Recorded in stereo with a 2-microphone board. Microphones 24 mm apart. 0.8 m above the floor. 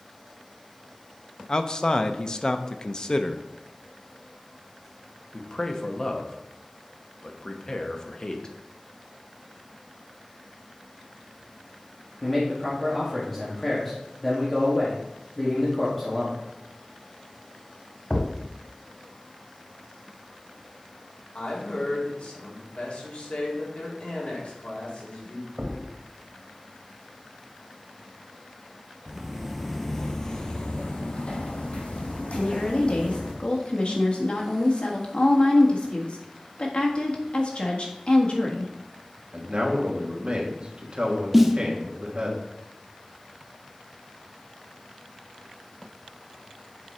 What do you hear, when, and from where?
1.5 s a man speaking: 35° left (ahead or behind), 0.5 m
5.3 s a man speaking: 30° left (ahead or behind), 0.9 m
12.2 s a man speaking: 10° left (ahead or behind), 1.5 m
18.1 s a thud: 15° left (ahead or behind), 1.0 m
21.4 s a woman speaking: 60° left (ahead or behind), 2.5 m
25.6 s a thud: 80° right, 1.4 m
29.1 s footsteps: 20° right (ahead or behind), 0.9 m; by 33.3 s 70° left (ahead or behind), 2.5 m
32.3 s a woman speaking: 50° left (ahead or behind), 1.5 m
39.3 s a man speaking: 45° right (ahead or behind), 1.4 m
41.3 s a snare drum: 10° right (ahead or behind), 0.6 m